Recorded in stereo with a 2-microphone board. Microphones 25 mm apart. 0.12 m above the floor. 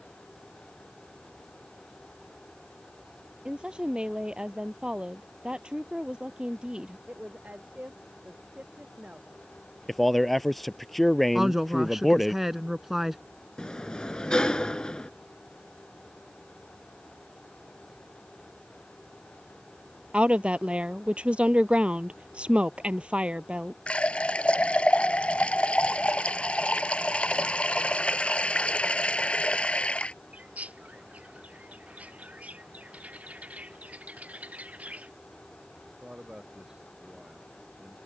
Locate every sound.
3.5 s a woman speaking: 40° right (ahead or behind)
7.1 s a woman speaking: 85° right
9.9 s a man speaking: 5° left (ahead or behind)
11.3 s a woman speaking: 15° right (ahead or behind)
13.6 s a sliding door: 35° left (ahead or behind)
20.1 s a woman speaking: 55° right (ahead or behind)
23.9 s a running tap: 55° left (ahead or behind)
30.3 s a bird: 75° right (ahead or behind)
35.9 s a man speaking: 40° right (ahead or behind)